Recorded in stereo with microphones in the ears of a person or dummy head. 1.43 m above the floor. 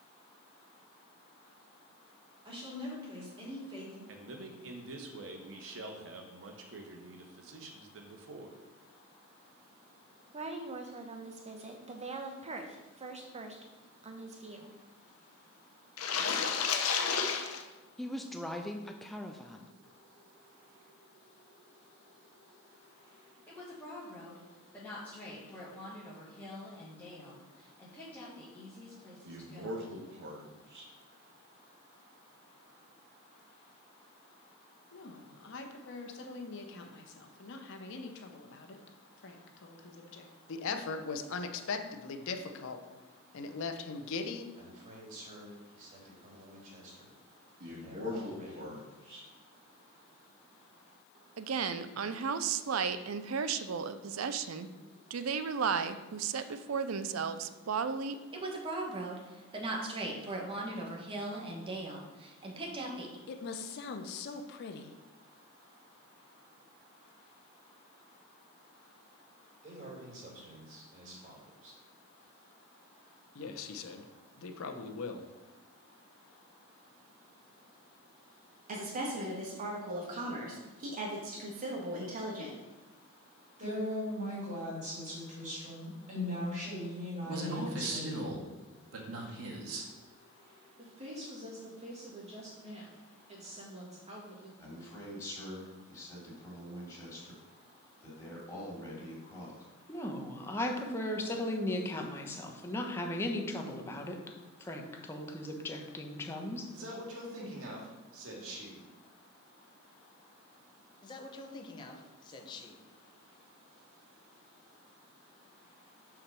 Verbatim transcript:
I shall never place any faith. And living in this way, we shall have much greater need of physicians than before. Riding northward on this visit, the Vale of Perth first burst on his view. He was driving a caravan. It was a broad road, but not straight, for it wandered over hill and dale, and picked out the easiest places to go. Immortal pardons. No, I prefer settling the account myself and not having any trouble about it, Frank told his objector. The effort was unexpectedly difficult, and it left him giddy. I'm afraid, sir, he said to Colonel Winchester. The immortal pardons. Again, on how slight and perishable a possession do they rely who set before themselves bodily. It was a broad road, but not straight, for it wandered over hill and dale, and picked out the... It must sound so pretty. They are in substance as follows. Yes, he said. They probably will. As a specimen of this article of commerce, he evinced considerable intelligence. There are my glads, said Sir Tristram, and now shall we and I... Was an office still, but not his. The face was as the face of a just man, its semblance outwardly. I'm afraid, sir, he said to Colonel Winchester, that they're already abroad. No, I prefer settling the account myself and not having any trouble about it, Frank told his objecting chums. Is that what you're thinking of? Said she. Is that what you're thinking of? Said she.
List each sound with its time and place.
2.5 s a woman speaking: 25° right (ahead or behind), 3 m
4.1 s a man speaking: 70° right (ahead or behind), 0.9 m
10.3 s a woman speaking: 30° right (ahead or behind), 0.9 m
16.0 s a splash: 80° left, 1.0 m
18.0 s a woman speaking: 5° left (ahead or behind), 0.5 m
23.5 s a woman speaking: 10° left (ahead or behind), 2.0 m
29.2 s a man speaking: 65° right (ahead or behind), 1.4 m
34.9 s a woman speaking: 65° left (ahead or behind), 1.3 m
40.5 s a woman speaking: 75° left (ahead or behind), 0.9 m
44.5 s a man speaking: 40° right (ahead or behind), 4 m
47.6 s a man speaking: 55° right (ahead or behind), 2.5 m
51.4 s a woman speaking: 75° right (ahead or behind), 0.5 m
58.3 s a woman speaking: 30° right (ahead or behind), 1.6 m
63.3 s a woman speaking: 55° left (ahead or behind), 0.7 m
69.6 s a man speaking: 40° right (ahead or behind), 3.5 m
73.3 s a man speaking: 80° left, 1.0 m
78.7 s a woman speaking: 45° right (ahead or behind), 1.5 m
83.6 s a woman speaking: 45° right (ahead or behind), 3.5 m
87.2 s a man speaking: 80° right, 1.9 m
90.8 s a woman speaking: 30° right (ahead or behind), 2.5 m
94.6 s a man speaking: 20° left (ahead or behind), 3 m
99.9 s a woman speaking: 15° left (ahead or behind), 1.1 m
106.7 s a man speaking: 75° right (ahead or behind), 2.5 m
111.0 s a man speaking: 25° left (ahead or behind), 1.4 m